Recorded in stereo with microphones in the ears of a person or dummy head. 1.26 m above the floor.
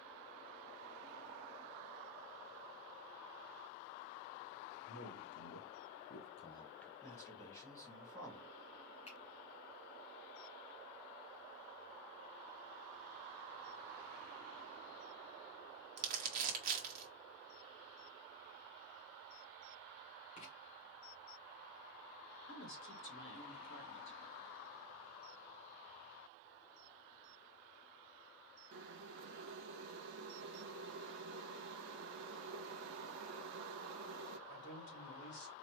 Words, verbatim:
You've called masturbation's no fun. I must keep to my own apartment. I don't in the least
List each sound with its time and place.
4.9 s a man speaking: 75° left (ahead or behind), 1.4 m; by 6.9 s 5° left (ahead or behind), 0.9 m
7.0 s a man speaking: 20° left (ahead or behind), 2.5 m
9.1 s a finger snap: 40° left (ahead or behind), 1.4 m
16.0 s crumpling: 50° right (ahead or behind), 0.9 m
20.4 s writing: 40° left (ahead or behind), 1.6 m
22.5 s a woman speaking: 70° left (ahead or behind), 1.7 m
28.7 s boiling: 65° right (ahead or behind), 0.8 m
34.5 s a man speaking: 75° left (ahead or behind), 2.5 m